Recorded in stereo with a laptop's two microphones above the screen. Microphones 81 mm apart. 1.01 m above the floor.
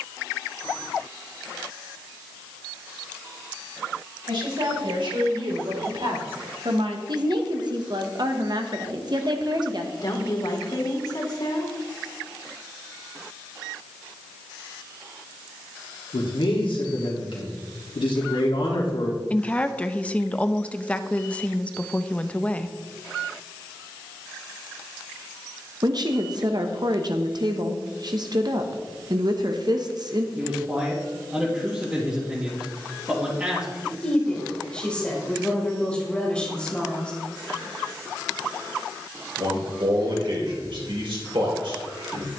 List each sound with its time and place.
4.3 s a woman speaking: 70° right (ahead or behind), 4.5 m; by 7.0 s 85° right, 1.3 m
7.1 s a woman speaking: 60° right (ahead or behind), 1.3 m
10.0 s a woman speaking: 55° left (ahead or behind), 2.5 m
16.1 s a man speaking: 80° left, 2.5 m
19.3 s a woman speaking: 15° left (ahead or behind), 0.8 m
25.8 s a woman speaking: 55° right (ahead or behind), 1.1 m
30.4 s a man speaking: 20° right (ahead or behind), 1.6 m
34.0 s a woman speaking: 15° left (ahead or behind), 4 m
39.4 s a man speaking: 80° right, 3.5 m